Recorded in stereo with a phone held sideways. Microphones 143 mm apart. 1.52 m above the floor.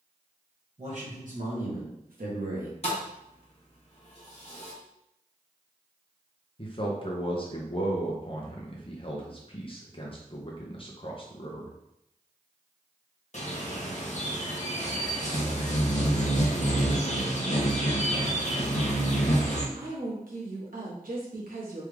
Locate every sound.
0.8 s a man speaking: 55° right (ahead or behind), 1.4 m; by 2.7 s 75° right (ahead or behind), 1.1 m
2.8 s a thud: 50° left (ahead or behind), 1.1 m
6.6 s a man speaking: 40° left (ahead or behind), 0.6 m
13.3 s a bird: 55° left (ahead or behind), 0.7 m
19.8 s a woman speaking: 80° right, 1.4 m